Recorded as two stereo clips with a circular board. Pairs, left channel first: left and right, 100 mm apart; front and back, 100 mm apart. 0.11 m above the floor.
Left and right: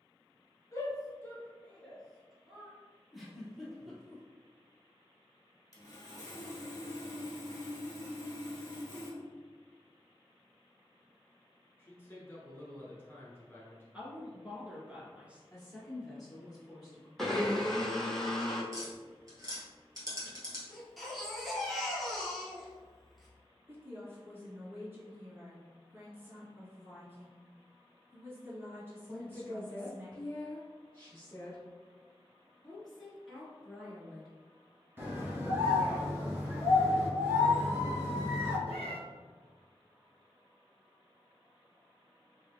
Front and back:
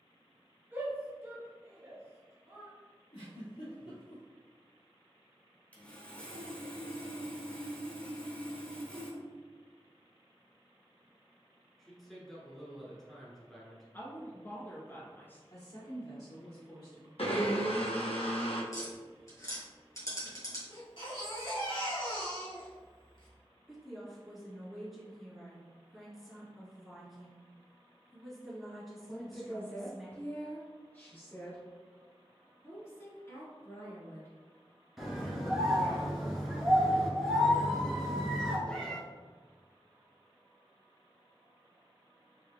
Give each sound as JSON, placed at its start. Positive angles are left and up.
{"t": 0.7, "sound": "a shout", "azimuth_deg": 120, "distance_m": 1.6}
{"t": 3.1, "sound": "a giggle", "azimuth_deg": 0, "distance_m": 1.5}
{"t": 5.7, "sound": "sawing", "azimuth_deg": 70, "distance_m": 1.1}
{"t": 11.8, "sound": "a man speaking", "azimuth_deg": 85, "distance_m": 1.1}
{"t": 13.9, "sound": "a woman speaking", "azimuth_deg": -35, "distance_m": 1.1}
{"t": 15.5, "sound": "a woman speaking", "azimuth_deg": 0, "distance_m": 1.8}
{"t": 17.2, "sound": "a blender", "azimuth_deg": 5, "distance_m": 0.9}
{"t": 18.7, "sound": "tapping", "azimuth_deg": -45, "distance_m": 1.7}
{"t": 20.7, "sound": "a baby crying", "azimuth_deg": 0, "distance_m": 1.5}
{"t": 23.7, "sound": "a woman speaking", "azimuth_deg": -95, "distance_m": 1.4}
{"t": 29.1, "sound": "a woman speaking", "azimuth_deg": 45, "distance_m": 1.5}
{"t": 32.6, "sound": "a woman speaking", "azimuth_deg": 5, "distance_m": 1.4}
{"t": 35.0, "sound": "a scream", "azimuth_deg": -100, "distance_m": 1.2}
{"t": 38.7, "sound": "a cat meowing", "azimuth_deg": 80, "distance_m": 0.7}